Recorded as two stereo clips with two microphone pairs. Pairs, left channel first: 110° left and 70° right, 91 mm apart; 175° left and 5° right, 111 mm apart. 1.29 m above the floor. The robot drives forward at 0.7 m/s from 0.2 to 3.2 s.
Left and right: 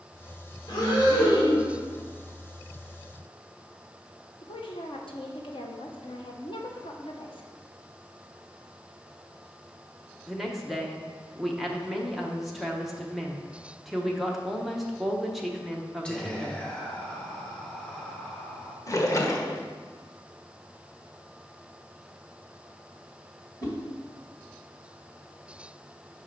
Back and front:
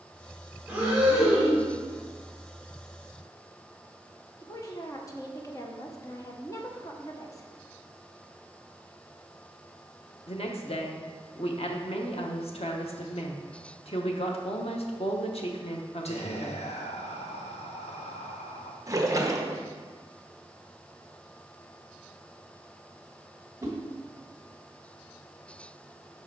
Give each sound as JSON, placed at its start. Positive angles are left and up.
{"t": 0.7, "sound": "breathing", "azimuth_deg": 70, "distance_m": 2.5}
{"t": 4.4, "sound": "a woman speaking", "azimuth_deg": 115, "distance_m": 1.0}
{"t": 10.3, "sound": "a woman speaking", "azimuth_deg": -160, "distance_m": 0.8}
{"t": 16.1, "sound": "whispering", "azimuth_deg": -170, "distance_m": 1.3}
{"t": 18.9, "sound": "a splash", "azimuth_deg": 55, "distance_m": 0.8}
{"t": 23.6, "sound": "a whoosh", "azimuth_deg": 55, "distance_m": 1.4}